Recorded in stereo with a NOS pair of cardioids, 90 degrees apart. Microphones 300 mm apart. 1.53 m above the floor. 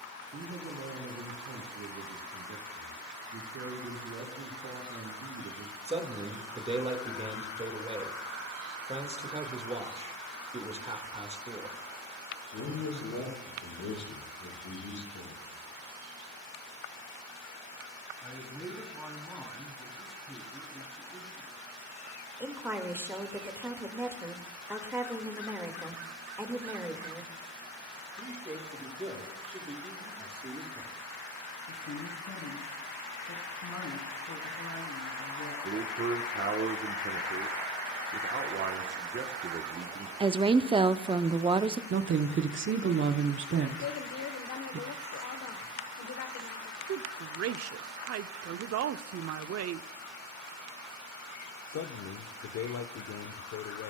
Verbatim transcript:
Even the man of intense religious conviction, who carried into every thought and deed of his... Suddenly, the daylight began to fade away. Franz took out his watch. It was half past four. One was left in wisdom was Judy's point. I have made up my mind that this paper is the Inquiries showed that the Count had met her while traveling in America and had married her. These days to be dead should be eaten as soon as possible. The king is coming. That's money for the island. Little turret towers and pinnacles, with outlines suggestive of legions. As rain fell from the waters of... Nothing could exceed the love and respect. Good gracious, I don't at all see my way. Suddenly, the daylight began to fade away.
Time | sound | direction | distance
0.3 | a man speaking | 55° right | 3.5 m
5.8 | a man speaking | 20° right | 1.7 m
12.5 | a man speaking | 70° left | 5 m
18.2 | a man speaking | straight ahead | 3 m
22.4 | a woman speaking | 10° right | 1.8 m
28.2 | a man speaking | 20° right | 5.5 m
31.7 | a woman speaking | 60° left | 3 m
35.6 | a man speaking | 40° right | 1.0 m
40.2 | a woman speaking | 20° right | 0.5 m
41.9 | a woman speaking | 40° right | 0.8 m
43.8 | a woman speaking | 55° left | 1.1 m
46.9 | a woman speaking | 55° right | 0.6 m
51.7 | a man speaking | 60° left | 0.9 m